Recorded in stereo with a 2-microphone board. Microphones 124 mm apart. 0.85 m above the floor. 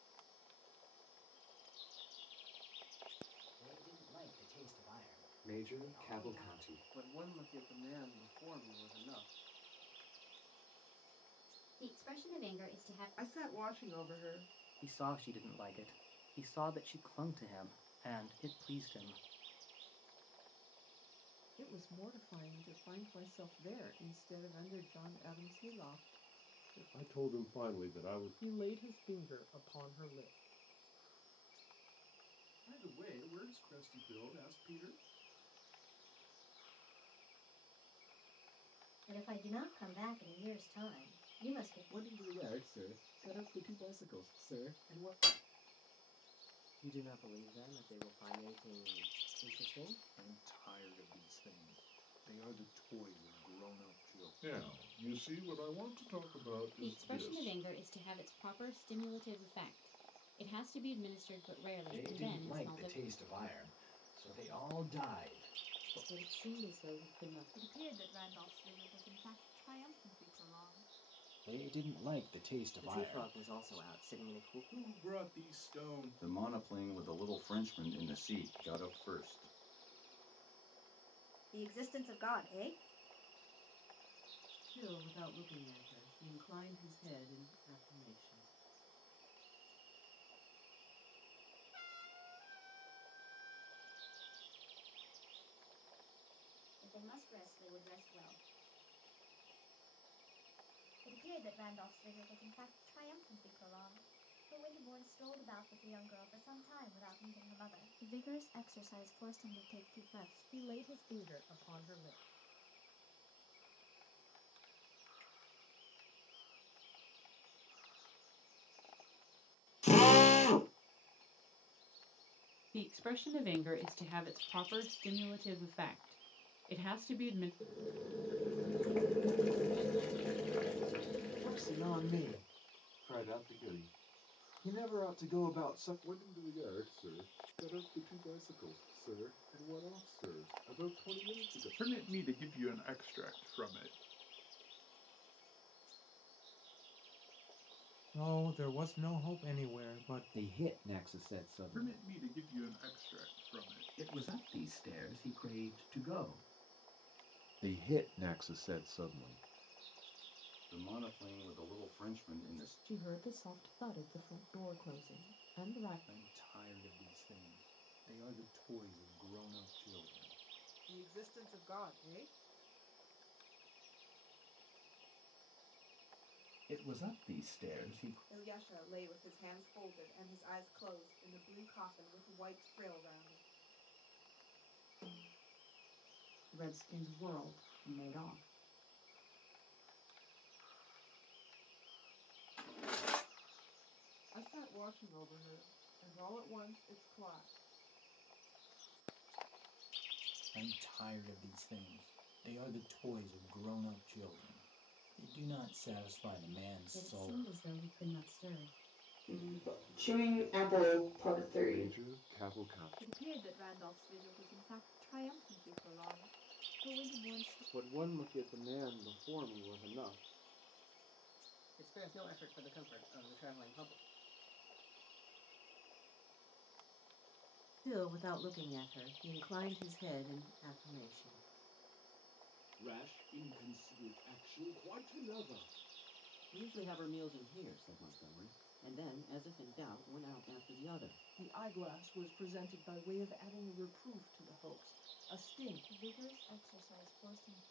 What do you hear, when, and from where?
3.6 s a man speaking: centre (ahead or behind), 2 m
5.4 s a man speaking: 20° left (ahead or behind), 3 m
6.9 s a man speaking: centre (ahead or behind), 1.1 m
11.8 s a woman speaking: 20° left (ahead or behind), 1.8 m
13.2 s a woman speaking: 10° left (ahead or behind), 2.5 m
14.8 s a man speaking: 15° left (ahead or behind), 0.8 m
21.6 s a woman speaking: 30° left (ahead or behind), 1.0 m
26.9 s a man speaking: 30° left (ahead or behind), 0.6 m
28.4 s a woman speaking: 45° left (ahead or behind), 0.5 m
32.7 s a man speaking: 5° right (ahead or behind), 2 m
39.1 s a woman speaking: 25° left (ahead or behind), 2.5 m
41.9 s a man speaking: 20° left (ahead or behind), 1.6 m
45.2 s hammering: 30° left (ahead or behind), 2.5 m
46.8 s a man speaking: 30° left (ahead or behind), 0.6 m
50.2 s a man speaking: 30° left (ahead or behind), 0.8 m
54.4 s a man speaking: 10° right (ahead or behind), 1.1 m
56.8 s a woman speaking: 55° left (ahead or behind), 0.9 m
61.9 s a man speaking: 15° left (ahead or behind), 2.5 m
66.1 s a woman speaking: 45° right (ahead or behind), 0.9 m
67.5 s a woman speaking: 5° right (ahead or behind), 1.4 m
71.5 s a man speaking: 45° right (ahead or behind), 0.5 m
72.8 s a man speaking: 25° left (ahead or behind), 0.8 m
74.7 s a man speaking: centre (ahead or behind), 1.8 m
76.2 s a man speaking: 25° left (ahead or behind), 1.2 m
81.5 s a woman speaking: 20° left (ahead or behind), 1.1 m
84.8 s a woman speaking: 30° left (ahead or behind), 1.3 m
91.7 s a trumpet: 35° left (ahead or behind), 2 m
96.8 s a woman speaking: 45° left (ahead or behind), 2.5 m
101.0 s a woman speaking: 15° left (ahead or behind), 1.5 m
108.0 s a woman speaking: 25° left (ahead or behind), 0.8 m
110.5 s a woman speaking: 25° left (ahead or behind), 0.8 m
115.2 s a finger snap: 25° left (ahead or behind), 2.5 m
119.8 s a drill: 70° left (ahead or behind), 0.6 m
122.7 s a woman speaking: 15° right (ahead or behind), 0.9 m
127.6 s boiling: 5° left (ahead or behind), 1.1 m
131.4 s a man speaking: 40° left (ahead or behind), 2.0 m
136.0 s a man speaking: 40° left (ahead or behind), 2 m
141.8 s a man speaking: 15° left (ahead or behind), 0.9 m
148.1 s a man speaking: 25° left (ahead or behind), 0.6 m
150.3 s a man speaking: 50° right (ahead or behind), 0.6 m
151.7 s a man speaking: 5° right (ahead or behind), 1.4 m
154.0 s a man speaking: 5° left (ahead or behind), 2.5 m
157.6 s a man speaking: 30° right (ahead or behind), 0.5 m
160.7 s a man speaking: 10° left (ahead or behind), 2 m
162.8 s a woman speaking: 40° left (ahead or behind), 0.8 m
166.1 s a man speaking: 30° right (ahead or behind), 0.6 m
170.9 s a woman speaking: 20° right (ahead or behind), 0.8 m
176.7 s a man speaking: 65° right (ahead or behind), 0.9 m
178.3 s a woman speaking: 50° left (ahead or behind), 2 m
185.0 s a snare drum: 25° right (ahead or behind), 1.3 m
186.5 s a woman speaking: 30° left (ahead or behind), 2 m
192.6 s cutlery clinking: 10° left (ahead or behind), 0.8 m
194.3 s a woman speaking: 50° left (ahead or behind), 1.1 m
200.5 s a man speaking: 55° right (ahead or behind), 1.0 m
206.9 s a woman speaking: 40° left (ahead or behind), 3 m
209.3 s chewing: 20° left (ahead or behind), 3 m
211.7 s a man speaking: 35° right (ahead or behind), 0.6 m
213.0 s a woman speaking: centre (ahead or behind), 1.6 m
217.7 s a man speaking: 55° right (ahead or behind), 0.6 m
221.8 s a man speaking: 30° left (ahead or behind), 1.1 m
227.8 s a woman speaking: 30° left (ahead or behind), 1.0 m
232.8 s a man speaking: 50° right (ahead or behind), 1.8 m
236.5 s a man speaking: 40° left (ahead or behind), 1.5 m
241.4 s a woman speaking: 20° right (ahead or behind), 0.9 m
245.9 s a woman speaking: 50° left (ahead or behind), 1.6 m